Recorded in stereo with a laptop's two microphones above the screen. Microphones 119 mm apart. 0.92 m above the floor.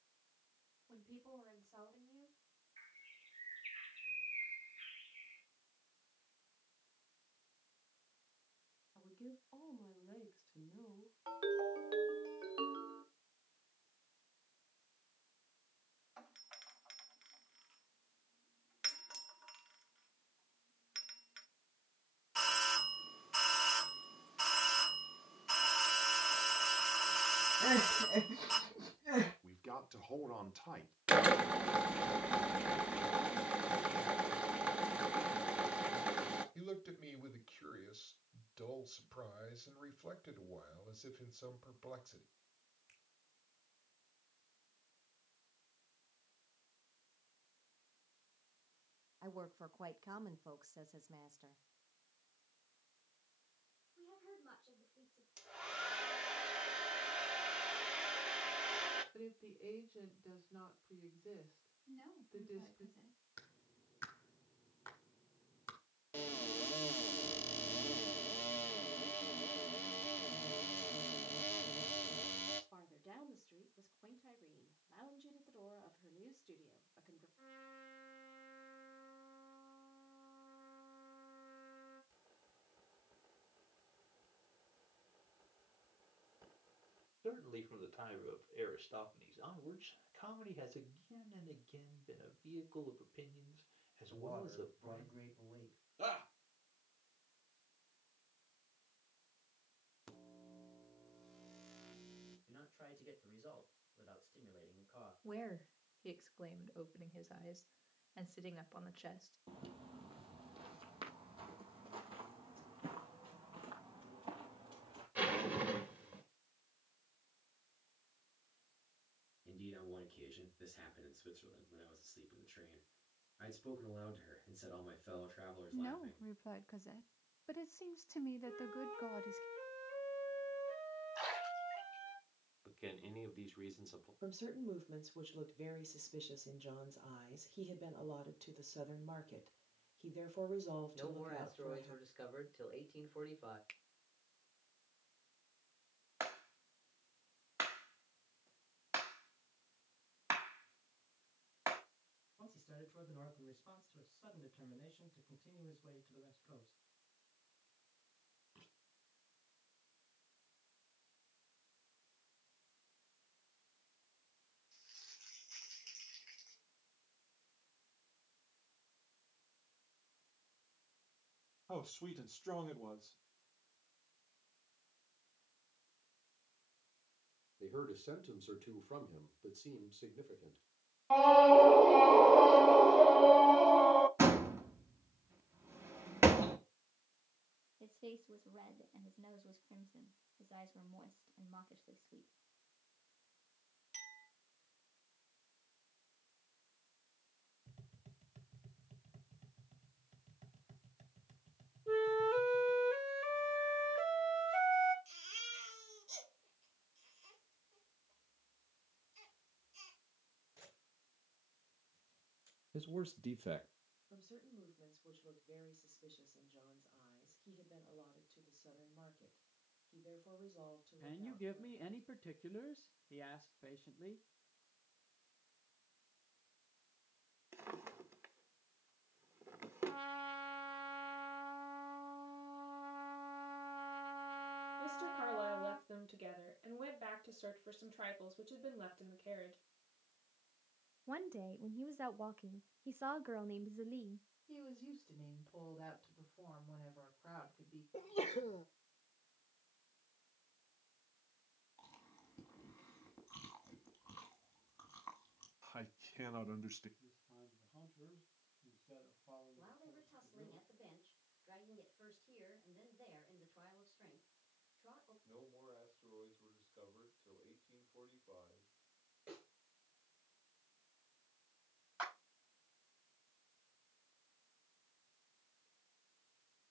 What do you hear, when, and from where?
0.9 s a woman speaking: 25° right (ahead or behind), 4 m; by 2.4 s 30° right (ahead or behind), 5.5 m
2.8 s a bird: 70° right (ahead or behind), 2.5 m
8.9 s a woman speaking: 15° left (ahead or behind), 1.5 m
11.3 s a ringtone: 45° right (ahead or behind), 1.3 m
16.2 s a doorbell: 5° right (ahead or behind), 0.7 m
22.4 s a doorbell: centre (ahead or behind), 0.9 m
27.6 s crying: 35° right (ahead or behind), 6.5 m
29.4 s a man speaking: 5° right (ahead or behind), 1.8 m
31.1 s a drill: 10° right (ahead or behind), 0.6 m
36.5 s a man speaking: 5° right (ahead or behind), 3 m
42.9 s a finger snap: 5° right (ahead or behind), 2.5 m
49.2 s a woman speaking: 30° right (ahead or behind), 0.7 m
54.0 s a woman speaking: centre (ahead or behind), 6 m
55.4 s a hair dryer: 10° right (ahead or behind), 1.4 m
59.1 s a woman speaking: 15° right (ahead or behind), 2.5 m
61.9 s a woman speaking: 5° right (ahead or behind), 5 m
63.4 s a clap: 20° left (ahead or behind), 1.9 m
66.1 s a cupboard door: 20° left (ahead or behind), 0.6 m
72.7 s a woman speaking: 5° right (ahead or behind), 2.0 m
77.4 s a trumpet: 15° right (ahead or behind), 3.5 m
82.1 s a pop: 30° right (ahead or behind), 6.5 m
87.2 s a man speaking: 75° right (ahead or behind), 2.5 m
94.1 s a man speaking: 35° right (ahead or behind), 4 m
96.0 s a shout: 80° right, 1.9 m
100.1 s a microwave: 5° left (ahead or behind), 1.5 m
102.5 s a man speaking: 15° right (ahead or behind), 4 m
105.2 s a woman speaking: centre (ahead or behind), 1.5 m
109.5 s footsteps: 45° right (ahead or behind), 1.3 m
115.2 s a zipper: 15° right (ahead or behind), 3 m
119.5 s a man speaking: centre (ahead or behind), 5.5 m
125.7 s a woman speaking: 25° left (ahead or behind), 0.5 m
128.4 s a flute: 75° right (ahead or behind), 3.5 m
131.2 s a splash: 5° right (ahead or behind), 4.5 m
132.7 s a man speaking: centre (ahead or behind), 1.4 m
134.2 s a woman speaking: 70° right (ahead or behind), 2.5 m
140.9 s a man speaking: 10° right (ahead or behind), 2.5 m
143.7 s a finger snap: 5° left (ahead or behind), 0.6 m
146.2 s a clap: 25° right (ahead or behind), 1.5 m
152.4 s a man speaking: centre (ahead or behind), 5 m
158.6 s writing: 15° right (ahead or behind), 4 m
164.7 s crumpling: 5° right (ahead or behind), 5 m
171.7 s a man speaking: centre (ahead or behind), 1.3 m
177.6 s a man speaking: 75° right (ahead or behind), 2.5 m
181.1 s a scream: centre (ahead or behind), 0.6 m
184.2 s a door slam: 20° right (ahead or behind), 1.2 m
187.8 s a woman speaking: 45° right (ahead or behind), 1.0 m
193.9 s a clink: 70° right (ahead or behind), 1.8 m
197.7 s tapping: 80° right, 1.0 m
201.9 s a flute: 5° right (ahead or behind), 1.7 m
205.1 s a baby crying: 80° right, 3 m
210.6 s a camera shutter: 25° right (ahead or behind), 4.5 m
212.7 s a man speaking: 60° right (ahead or behind), 0.5 m
214.1 s a woman speaking: 45° right (ahead or behind), 3 m
221.0 s a man speaking: 15° left (ahead or behind), 0.7 m
227.5 s a drawer: 20° right (ahead or behind), 0.5 m
229.9 s a trumpet: 45° right (ahead or behind), 1.2 m
234.8 s a woman speaking: 60° right (ahead or behind), 2 m
241.1 s a woman speaking: 20° right (ahead or behind), 0.6 m
244.5 s a woman speaking: 5° left (ahead or behind), 4 m
247.9 s a sneeze: 60° left (ahead or behind), 0.5 m
251.8 s chewing: 20° left (ahead or behind), 1.4 m
255.6 s a man speaking: 25° right (ahead or behind), 0.6 m
257.0 s a man speaking: 5° left (ahead or behind), 5.5 m
259.6 s a woman speaking: 25° right (ahead or behind), 4 m
265.2 s a man speaking: 55° right (ahead or behind), 3.5 m
269.3 s a snare drum: 10° right (ahead or behind), 5 m
272.0 s a clap: 10° right (ahead or behind), 5.5 m